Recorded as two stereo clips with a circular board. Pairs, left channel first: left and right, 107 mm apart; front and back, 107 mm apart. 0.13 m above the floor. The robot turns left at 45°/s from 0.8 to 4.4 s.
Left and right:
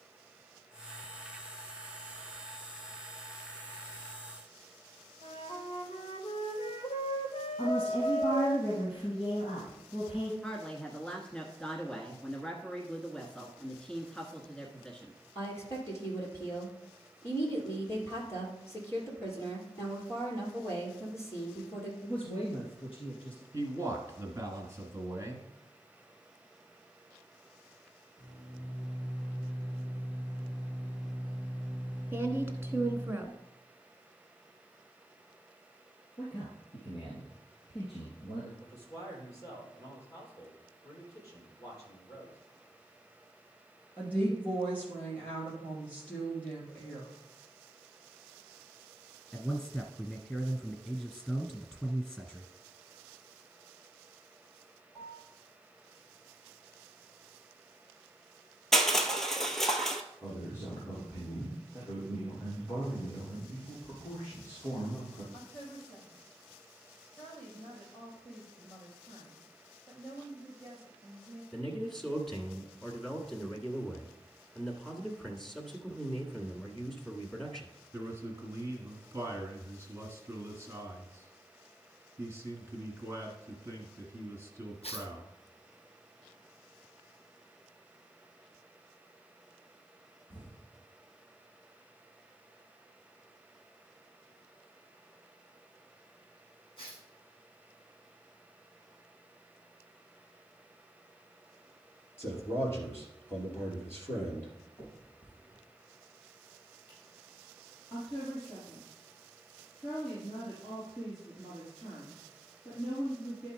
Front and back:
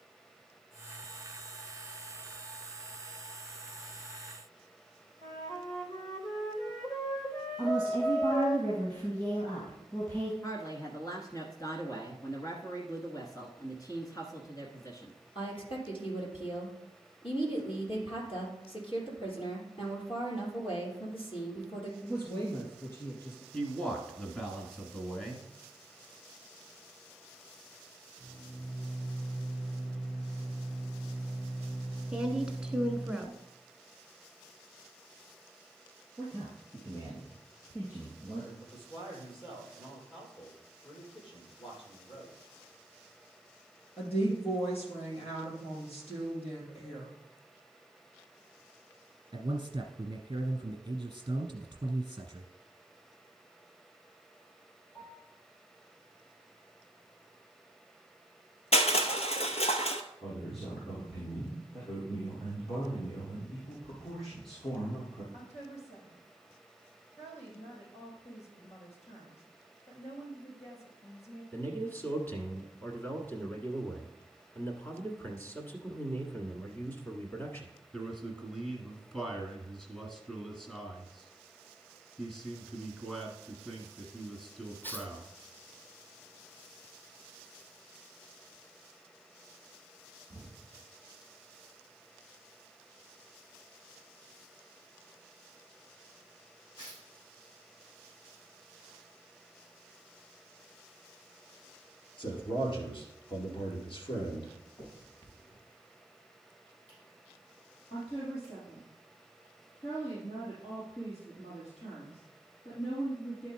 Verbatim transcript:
Almost every bar in the river from Yale up will pay. Hardly had the last notes died away when the referee blew the whistle and the teams hustled to their position. I expected he would appeal. Immediately, they packed up, secured the prisoner, and were far enough away from the scene before they... It was Weymouth, which he had just... He walked the balance of the way. Bandied to and fro. What the? Man, teaching, what? The squire himself and all his household were in the kitchen watching the road. A deep voice rang out upon the still dim air. At one step, we may carry them from the age of stone to the twentieth century. Others are of the ethereal and burial in equal proportions form of the... October second. Charlie is not at all pleased with mother's terms, but no one could guess it. The negatives so obtained are developed in the regular way, and the positive prints subsequently made from them are used for reproduction. There was a gleam of fire in his lustreless eyes. He seemed to be glad to think that he was still proud. Said Rogers on the part of his friend. October second. Charlie is not at all pleased with mother's terms, but no one could get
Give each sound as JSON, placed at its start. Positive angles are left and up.
{"t": 5.2, "sound": "a flute", "azimuth_deg": 55, "distance_m": 1.9}
{"t": 7.6, "sound": "a woman speaking", "azimuth_deg": 55, "distance_m": 2.5}
{"t": 10.4, "sound": "a woman speaking", "azimuth_deg": 15, "distance_m": 1.3}
{"t": 15.3, "sound": "a woman speaking", "azimuth_deg": 30, "distance_m": 3.0}
{"t": 22.0, "sound": "a man speaking", "azimuth_deg": 60, "distance_m": 3.0}
{"t": 23.5, "sound": "a man speaking", "azimuth_deg": -80, "distance_m": 1.6}
{"t": 28.2, "sound": "a microwave", "azimuth_deg": -15, "distance_m": 3.5}
{"t": 32.1, "sound": "a woman speaking", "azimuth_deg": -110, "distance_m": 1.1}
{"t": 36.2, "sound": "a man speaking", "azimuth_deg": 55, "distance_m": 3.5}
{"t": 38.6, "sound": "a man speaking", "azimuth_deg": 35, "distance_m": 3.5}
{"t": 44.0, "sound": "a woman speaking", "azimuth_deg": 15, "distance_m": 3.5}
{"t": 49.3, "sound": "a man speaking", "azimuth_deg": 180, "distance_m": 1.5}
{"t": 55.0, "sound": "a piano", "azimuth_deg": 40, "distance_m": 3.0}
{"t": 58.7, "sound": "crushing", "azimuth_deg": 5, "distance_m": 0.8}
{"t": 60.2, "sound": "a man speaking", "azimuth_deg": 30, "distance_m": 3.5}
{"t": 65.3, "sound": "a woman speaking", "azimuth_deg": 10, "distance_m": 5.0}
{"t": 71.5, "sound": "a man speaking", "azimuth_deg": 15, "distance_m": 1.5}
{"t": 77.9, "sound": "a man speaking", "azimuth_deg": -80, "distance_m": 1.7}
{"t": 84.8, "sound": "tearing paper", "azimuth_deg": 75, "distance_m": 0.9}
{"t": 90.3, "sound": "an explosion", "azimuth_deg": 50, "distance_m": 3.0}
{"t": 96.8, "sound": "tearing paper", "azimuth_deg": 50, "distance_m": 4.5}
{"t": 102.2, "sound": "a man speaking", "azimuth_deg": 25, "distance_m": 2.5}
{"t": 104.8, "sound": "a finger snap", "azimuth_deg": 45, "distance_m": 4.5}
{"t": 107.9, "sound": "a woman speaking", "azimuth_deg": 10, "distance_m": 4.5}